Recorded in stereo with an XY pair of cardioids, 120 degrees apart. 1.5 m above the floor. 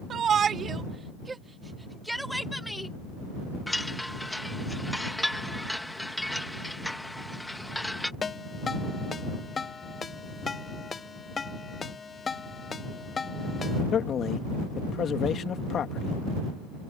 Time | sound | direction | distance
0.1 | a shout | 50° right | ?
3.7 | a chime | 5° left | ?
8.2 | a ringtone | 30° left | ?
13.9 | a man speaking | 50° left | ?